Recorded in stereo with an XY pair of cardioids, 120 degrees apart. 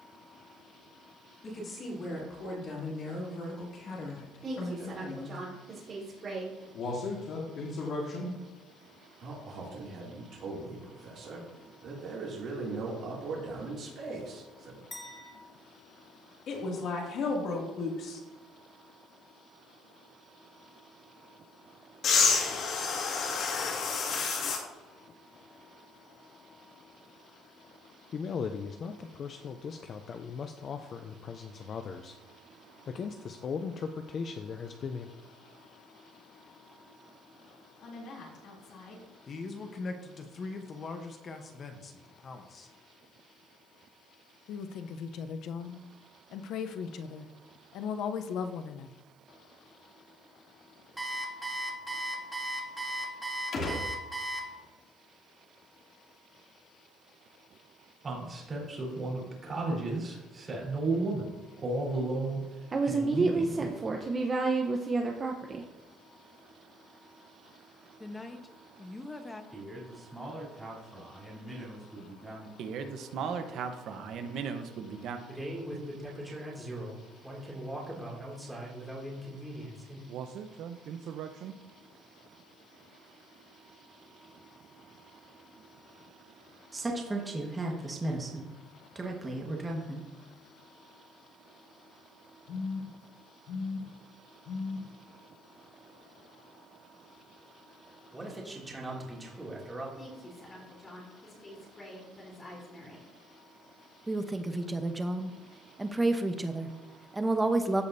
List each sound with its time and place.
1.4 s a woman speaking: 40° left, 4 m; by 5.4 s 70° left, 2.5 m
4.4 s a woman speaking: 40° right, 4 m
6.7 s a man speaking: 60° left, 1.9 m
9.2 s a man speaking: 55° right, 2.5 m
14.9 s a clink: 20° left, 3 m
16.5 s a woman speaking: 60° left, 2.5 m
22.0 s breathing: 60° left, 2 m
28.1 s a man speaking: 45° left, 0.6 m
37.8 s a woman speaking: 60° left, 3 m
39.3 s a man speaking: 40° left, 1.0 m
44.5 s a woman speaking: 65° left, 0.8 m
51.0 s an alarm clock: 10° right, 1.5 m
53.5 s a gunshot: 45° left, 3 m
58.0 s a man speaking: 30° right, 4 m
62.7 s a woman speaking: 30° right, 0.9 m
68.0 s a woman speaking: 15° left, 1.2 m
69.5 s a man speaking: 5° right, 3.5 m
72.6 s a man speaking: 65° right, 1.1 m
75.3 s a man speaking: 5° right, 2.5 m
80.1 s a man speaking: 70° right, 0.6 m
86.7 s a woman speaking: 20° right, 1.6 m
92.5 s a phone buzzing: 65° left, 4 m
98.1 s a man speaking: 15° right, 2.5 m
100.0 s a woman speaking: 25° left, 3 m
104.1 s a woman speaking: 15° right, 0.9 m